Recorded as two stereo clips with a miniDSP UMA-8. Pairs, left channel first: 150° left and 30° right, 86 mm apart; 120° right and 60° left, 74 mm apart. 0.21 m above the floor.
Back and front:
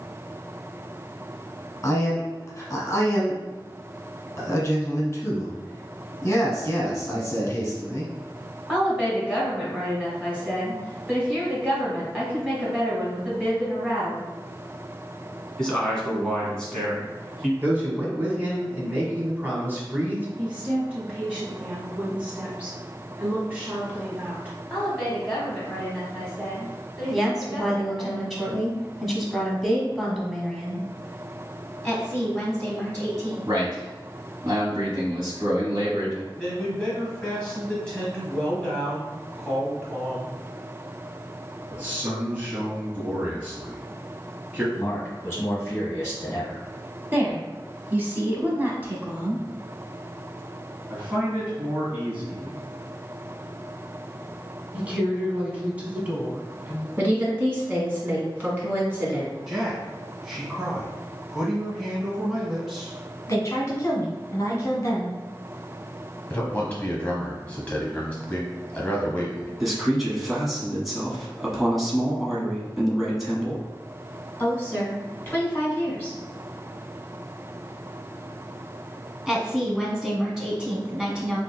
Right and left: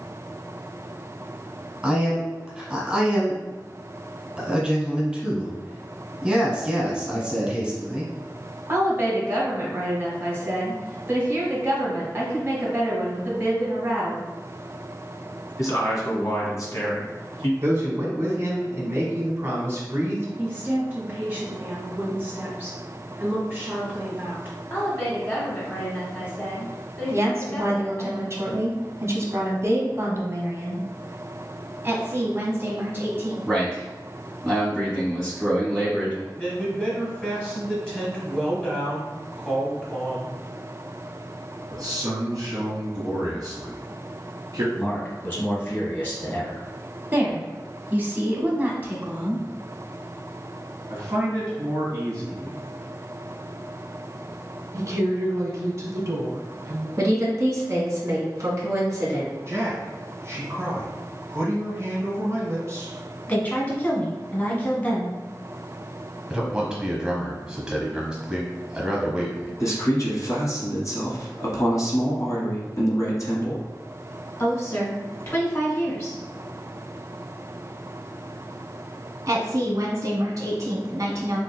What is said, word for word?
I am, I am a gentleman too. Yes, yes, I said hastily. I'll obey the government right enough, I said. But if you're the government, I could make a better one with a bib and a rattle. His eyes were wide and staring. He Those who went with him in making the promise breathed. He stamped impatiently on the wooden steps and looked sharply about. I'll obey the government right enough, I said. But if yes, replied the old gentleman shortly, and she's brought a big bundle, Marion. At sea, Wednesday, March eighteenth. Right. My own breathing was growing labored. Then we'd better fasten the tent well down, called Tom. The sun shone gloriously. Mark was more furious than ever. There. You see, it will not take long. I find it more easy. He carried her lightly to the door. But even these things make for coincidence. Jack, she cried, putting her hand over my lips. They tried to kill me, and I killed them. I don't want to be a drummer, said Teddy earnestly. I'd rather wait. This creature fastened itself upon a small artery in the right temple. Oh, sir, twenty-five years. At sea, Wednesday, March eighteenth, nineteen oh five.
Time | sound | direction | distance
1.8 | a man speaking | 135° left | 1.2 m
8.7 | a woman speaking | 35° left | 1.7 m
15.6 | a man speaking | 130° right | 1.8 m
17.6 | a man speaking | 25° left | 1.7 m
20.4 | a woman speaking | 25° left | 1.8 m
24.7 | a woman speaking | 140° right | 1.1 m
27.1 | a woman speaking | 60° left | 1.2 m
31.8 | a woman speaking | 75° left | 1.0 m
33.5 | a man speaking | 35° right | 1.4 m
36.4 | a man speaking | 160° right | 1.2 m
41.7 | a man speaking | 35° left | 2.0 m
44.8 | a man speaking | 165° right | 1.9 m
47.1 | a woman speaking | 15° left | 1.1 m
50.9 | a man speaking | 35° left | 2 m
54.7 | a woman speaking | 40° left | 1.3 m
57.0 | a woman speaking | 30° left | 1.9 m
59.5 | a man speaking | 50° left | 2 m
63.3 | a woman speaking | 175° right | 1.6 m
66.3 | a man speaking | 120° left | 1.2 m
69.6 | a man speaking | 115° right | 1.5 m
74.4 | a woman speaking | 155° right | 1.8 m
79.3 | a woman speaking | 55° left | 1.4 m